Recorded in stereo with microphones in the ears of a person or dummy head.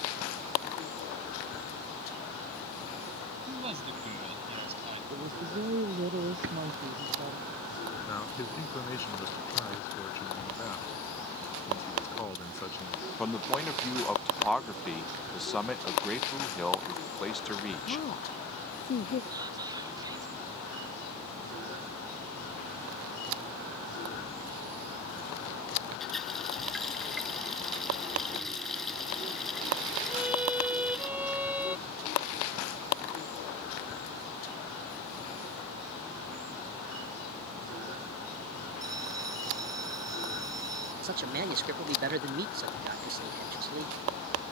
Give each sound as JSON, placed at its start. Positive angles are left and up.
{"t": 3.5, "sound": "a man speaking", "side_deg": -35}
{"t": 5.1, "sound": "a woman speaking", "side_deg": -45}
{"t": 6.4, "sound": "a drawer", "side_deg": -65}
{"t": 8.1, "sound": "a man speaking", "side_deg": 15}
{"t": 13.2, "sound": "a man speaking", "side_deg": 5}
{"t": 17.8, "sound": "a woman speaking", "side_deg": 40}
{"t": 19.3, "sound": "whispering", "side_deg": -20}
{"t": 26.0, "sound": "a running tap", "side_deg": 0}
{"t": 30.1, "sound": "a violin", "side_deg": -5}
{"t": 38.8, "sound": "a bell", "side_deg": -20}
{"t": 41.0, "sound": "a man speaking", "side_deg": -40}